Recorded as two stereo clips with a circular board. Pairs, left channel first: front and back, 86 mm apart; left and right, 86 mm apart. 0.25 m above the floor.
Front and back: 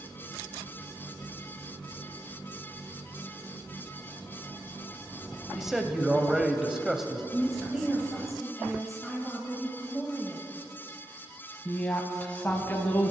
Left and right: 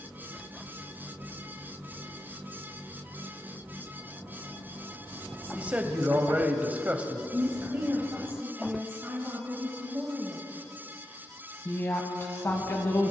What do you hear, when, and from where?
5.5 s a man speaking: 105° right, 0.9 m
7.3 s a woman speaking: 95° right, 1.5 m
11.7 s a woman speaking: 55° left, 1.4 m